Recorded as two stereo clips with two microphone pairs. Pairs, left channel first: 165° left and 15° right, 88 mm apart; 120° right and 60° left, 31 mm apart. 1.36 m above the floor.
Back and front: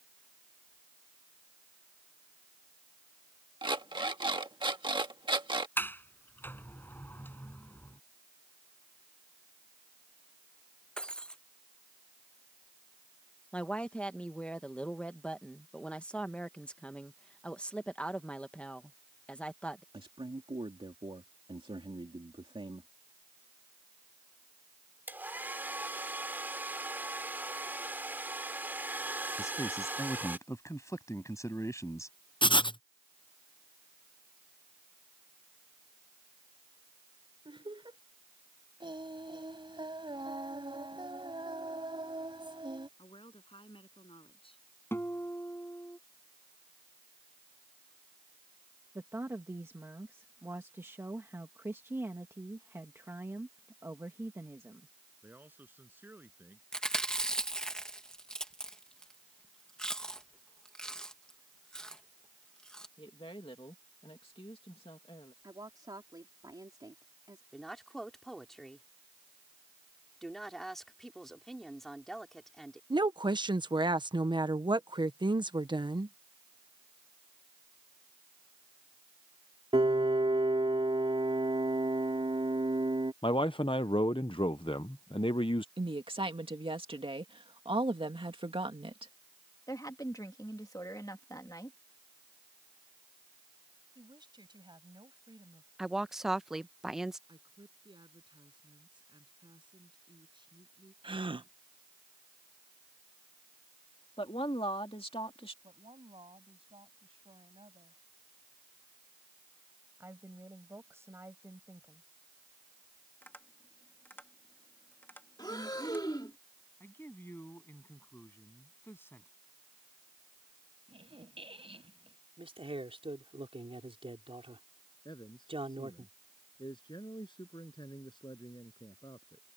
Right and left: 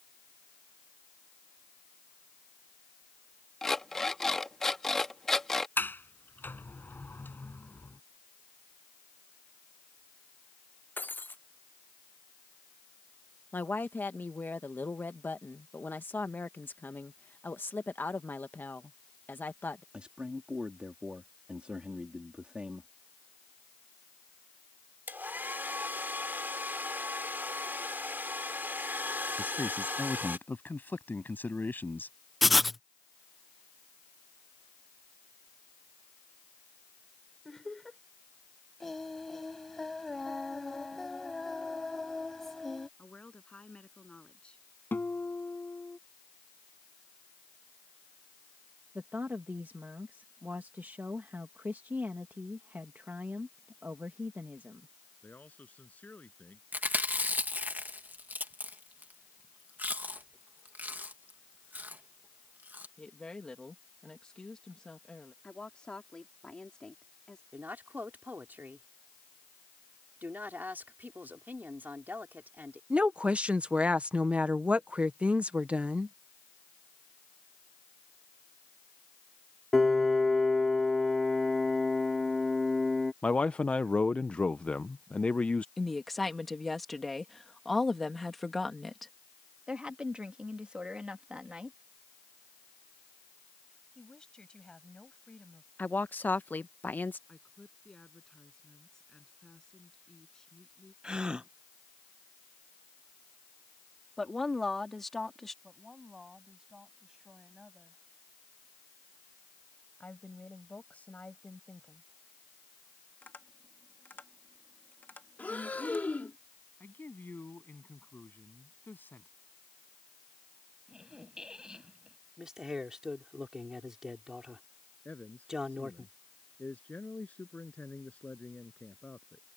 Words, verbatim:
My wife had me wear the little red button, but when I saw Americans coming, I would slip it out of my lapel, as I thought. I sprang forward, therefore, and Sir Henry did the same. His face is eloquent of conflicting considerations. A world of high medical knowledge. The thought of these monks was to show how Christianity had triumphed over heathenism. They also sincerely think he ate very little and excused himself early. I walk softly by instinct. As Do not quote poetry. Do not ask people's opinions on delicate and... No questions were asked, no matter what queer things were done. My wife and I rode and drove them, and they were used... In the excitement of yesterday, all of them had forgotten it. There had been drinking and disorder enough that night. He wished her to have no freedom of... I walked softly by instinct. I clipped the advertisements and fastened each neatly... But one law does not destroy... But one law does not destroy another. I've been reading books and I've been thinking. I give you, in conclusion, this sentence. Mister Hare stood looking at his dead daughter. Evans, John Norton, is generally superintending the sledging and camp outfit.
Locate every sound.
3.6 s an alarm clock: 45° right
5.8 s a sliding door: 130° right
11.0 s breaking glass: 115° right
13.5 s a woman speaking: 120° right
19.9 s a man speaking: straight ahead
25.1 s a hair dryer: 55° left
29.4 s a man speaking: 140° right
32.4 s writing: 145° left
37.5 s laughter: 45° right
38.8 s singing: 40° right
43.0 s a woman speaking: straight behind
44.9 s a guitar: 130° right
49.0 s a woman speaking: 45° left
55.2 s a man speaking: 85° right
56.7 s chewing: 85° left
63.0 s a woman speaking: 175° left
65.4 s a woman speaking: 60° right
67.5 s a woman speaking: 80° left
72.9 s a woman speaking: 15° left
79.7 s a piano: 35° right
83.2 s a man speaking: 175° right
85.8 s a woman speaking: 35° right
89.7 s a woman speaking: 115° left
94.0 s a woman speaking: 55° right
95.8 s a woman speaking: 105° right
97.3 s a woman speaking: 50° right
101.0 s a gasp: straight ahead
104.2 s a woman speaking: 155° left
105.6 s a woman speaking: 15° right
110.0 s a woman speaking: 80° right
113.2 s tapping: 130° right
115.4 s breathing: 155° right
116.8 s a man speaking: 130° right
120.9 s a squeak: 10° right
122.4 s a man speaking: 15° right
125.0 s a man speaking: 160° right